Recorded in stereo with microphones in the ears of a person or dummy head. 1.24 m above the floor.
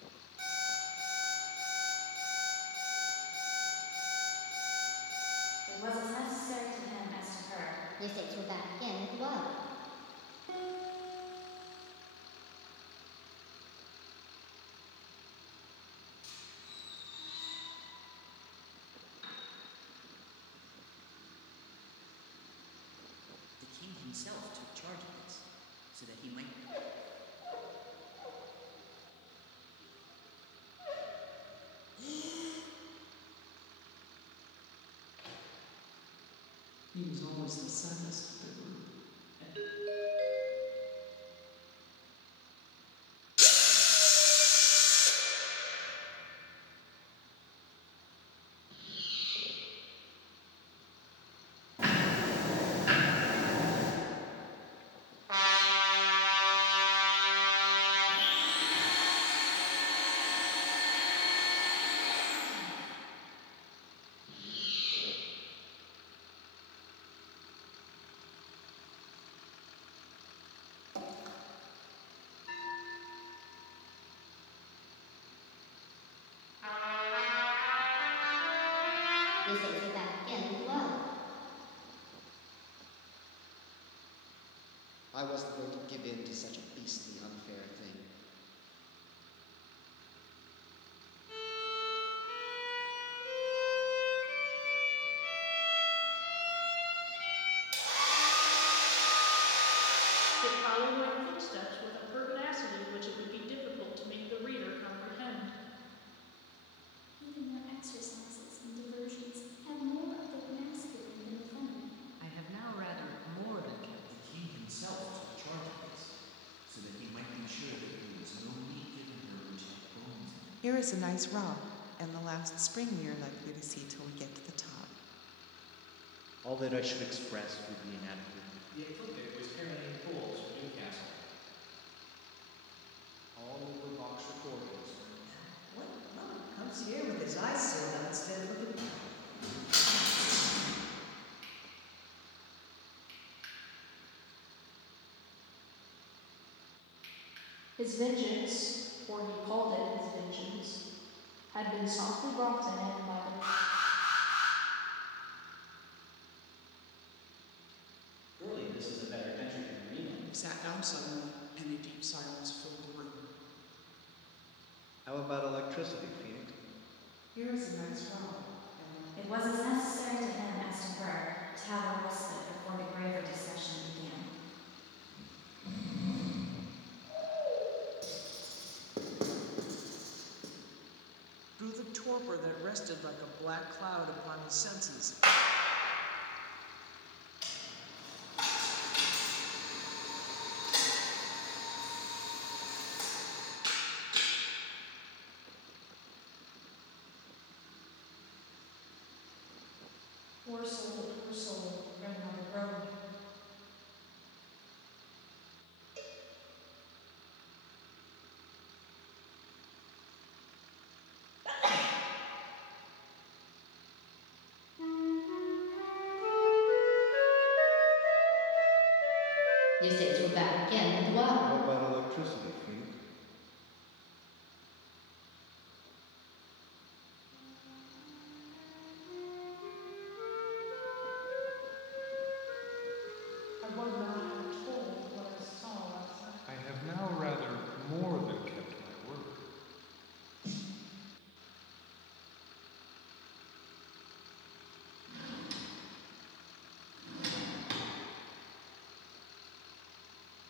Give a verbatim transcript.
It was as necessary to him as to her. Yes, it will back again as well. The king himself took charge of this, so that he might... He was always the saddest of the group. Yes, it will back again as well. I wasn't going to give in to such a beastly, unfair thing. The following are footsteps with a pertinacity which it would be difficult to make the reader comprehend. Even their exercises and diversions have more of the masculine than the feminine. I have now rather more than kept the king himself took charge of this, so that he might be sure that there was no meat given her which had bones in it. Here is a nice rock, and the last spring we are likely to see till we get to the top. All that I should express would be inadequate. The ecliptic was carrying pools from Newcastle. All over box recordings. What monk comes here with his eyes sealed up instead of looking? His vengeance, for he called it his vengeance, had been softly brought to him by the... Surely this is a better country than Greenland. He sat down suddenly, and a deep silence filled the room. How about electricity, Phoenix? Here is a nice rock. It was as necessary to him as to her to have a respite before the graver discussion began. Through the torpor that rested like a black cloud upon his senses, poor soul, poor soul, grandmother groaned. You say it will back again as well. What about electricity, Phoenix? I wonder how told what I saw last night. I have now rather more than kept my word.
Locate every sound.
0.4 s an alarm clock: 25° right (ahead or behind), 1.5 m
5.7 s a woman speaking: 10° left (ahead or behind), 2 m
8.0 s a woman speaking: 20° right (ahead or behind), 0.9 m
10.5 s a piano: 60° right (ahead or behind), 0.8 m
16.2 s a squeak: 50° left (ahead or behind), 1.6 m
19.2 s a piano: 25° left (ahead or behind), 2.5 m
23.6 s a man speaking: 45° right (ahead or behind), 0.6 m
26.6 s a squeak: 15° left (ahead or behind), 1.0 m
32.0 s breathing: 35° left (ahead or behind), 0.6 m
35.2 s a microwave: centre (ahead or behind), 1.6 m
36.9 s a woman speaking: 80° left, 1.7 m
39.5 s a doorbell: 30° right (ahead or behind), 0.6 m
43.4 s a drill: 40° left (ahead or behind), 0.6 m
48.7 s a squeak: 20° right (ahead or behind), 0.6 m
51.8 s ticking: 5° right (ahead or behind), 1.6 m
55.3 s a trumpet: 15° right (ahead or behind), 0.9 m
58.0 s a blender: 25° left (ahead or behind), 1.2 m
64.3 s a squeak: 60° left (ahead or behind), 2.5 m
71.0 s dripping: 85° right, 0.8 m
72.5 s a bell: 80° left, 2.5 m
76.6 s a trumpet: 5° left (ahead or behind), 2.5 m
79.5 s a woman speaking: centre (ahead or behind), 1.9 m
85.1 s a man speaking: 25° left (ahead or behind), 0.8 m
91.3 s a violin: centre (ahead or behind), 0.7 m
97.7 s a hair dryer: 65° right (ahead or behind), 1.3 m
100.4 s a woman speaking: 60° left (ahead or behind), 1.6 m
107.2 s a woman speaking: 70° left (ahead or behind), 1.7 m
112.2 s a man speaking: 80° right, 0.7 m
114.1 s a man speaking: 60° right (ahead or behind), 0.7 m
120.6 s a woman speaking: 75° left (ahead or behind), 0.5 m
126.4 s a man speaking: 5° right (ahead or behind), 0.7 m
128.7 s a man speaking: 75° left (ahead or behind), 1.8 m
133.4 s a man speaking: 15° right (ahead or behind), 0.8 m
135.3 s a man speaking: 65° left (ahead or behind), 1.4 m
138.8 s a cupboard door: 55° left (ahead or behind), 2 m
141.4 s cutlery clinking: 75° right (ahead or behind), 1.2 m
147.8 s a woman speaking: 20° right (ahead or behind), 1.3 m
153.4 s an alarm: 50° left (ahead or behind), 3 m
158.4 s a man speaking: 10° left (ahead or behind), 2 m
160.3 s a woman speaking: 65° left (ahead or behind), 1.1 m
165.1 s a man speaking: 5° right (ahead or behind), 0.7 m
167.3 s a woman speaking: 70° left (ahead or behind), 2 m
169.2 s a woman speaking: centre (ahead or behind), 1.5 m
175.1 s snoring: 20° left (ahead or behind), 2.0 m
178.0 s writing: 25° right (ahead or behind), 0.6 m
181.6 s a woman speaking: 85° right, 0.5 m
185.2 s a clap: 25° right (ahead or behind), 1.1 m
187.4 s a dropped coin: 20° left (ahead or behind), 2 m
193.6 s a camera shutter: 20° right (ahead or behind), 1.0 m
200.4 s a woman speaking: 10° left (ahead or behind), 3 m
206.0 s a cowbell: 30° right (ahead or behind), 0.7 m
211.4 s a sneeze: 30° right (ahead or behind), 0.8 m
214.8 s a flute: 25° left (ahead or behind), 1.3 m
219.8 s a woman speaking: 40° left (ahead or behind), 2 m
221.4 s a man speaking: 30° right (ahead or behind), 0.6 m
227.3 s a flute: 50° left (ahead or behind), 2.5 m
233.6 s a woman speaking: 10° right (ahead or behind), 1.9 m
236.5 s a man speaking: 5° right (ahead or behind), 0.8 m
240.4 s a snare drum: 15° right (ahead or behind), 0.5 m
245.1 s a drawer: 60° right (ahead or behind), 1.0 m